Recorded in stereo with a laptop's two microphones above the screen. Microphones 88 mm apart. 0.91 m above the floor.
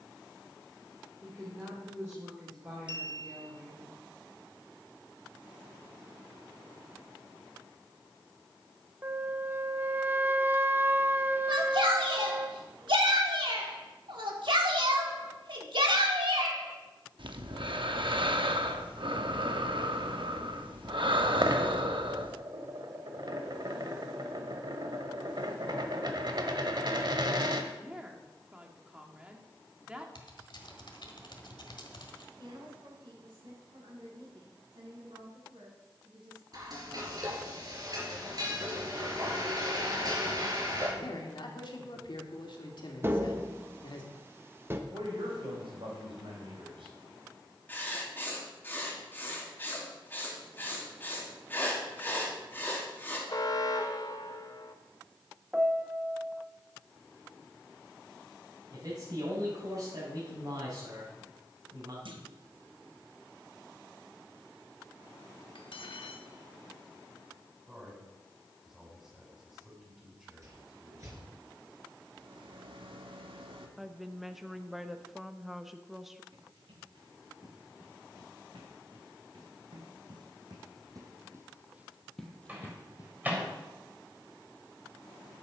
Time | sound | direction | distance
1.2 | a woman speaking | 20° right (ahead or behind) | 2.5 m
2.9 | a clink | 60° right (ahead or behind) | 1.6 m
9.0 | a flute | 25° right (ahead or behind) | 0.5 m
11.5 | a shout | 70° right (ahead or behind) | 3 m
17.2 | breathing | 70° right (ahead or behind) | 0.9 m
21.4 | a dropped coin | 60° right (ahead or behind) | 1.4 m
27.8 | a woman speaking | 15° right (ahead or behind) | 2 m
30.1 | typing on a keyboard | 60° left (ahead or behind) | 1.5 m
32.4 | a woman speaking | 70° right (ahead or behind) | 6.5 m
36.5 | frying | 50° right (ahead or behind) | 4.5 m
41.0 | a man speaking | 65° left (ahead or behind) | 2.5 m
43.0 | tapping | 25° right (ahead or behind) | 1.0 m
44.9 | a man speaking | 80° right | 5 m
47.7 | writing | 25° left (ahead or behind) | 2 m
53.3 | an alarm | 45° left (ahead or behind) | 1.0 m
55.5 | a piano | 10° right (ahead or behind) | 1.3 m
58.7 | a man speaking | 55° right (ahead or behind) | 6 m
62.0 | a clunk | 65° right (ahead or behind) | 1.3 m
65.5 | cutlery clinking | 75° left (ahead or behind) | 1.3 m
67.7 | a man speaking | 10° right (ahead or behind) | 6.5 m
70.4 | a whoosh | 40° right (ahead or behind) | 4 m
72.2 | a rattle | 70° right (ahead or behind) | 1.5 m
73.8 | a woman speaking | 5° right (ahead or behind) | 0.9 m
76.3 | running footsteps | 75° right (ahead or behind) | 7 m
82.5 | a microwave | 20° right (ahead or behind) | 4 m